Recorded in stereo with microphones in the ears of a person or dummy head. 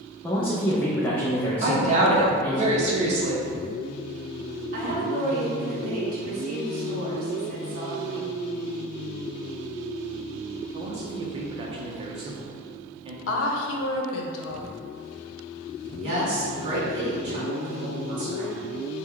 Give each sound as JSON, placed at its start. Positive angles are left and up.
{"t": 0.2, "sound": "a man speaking", "side_deg": 5, "distance_m": 0.5}
{"t": 1.6, "sound": "a woman speaking", "side_deg": -35, "distance_m": 1.0}
{"t": 4.7, "sound": "a woman speaking", "side_deg": -45, "distance_m": 1.0}
{"t": 10.7, "sound": "a man speaking", "side_deg": -35, "distance_m": 0.6}
{"t": 13.3, "sound": "a woman speaking", "side_deg": 80, "distance_m": 0.7}
{"t": 16.0, "sound": "a woman speaking", "side_deg": -35, "distance_m": 0.9}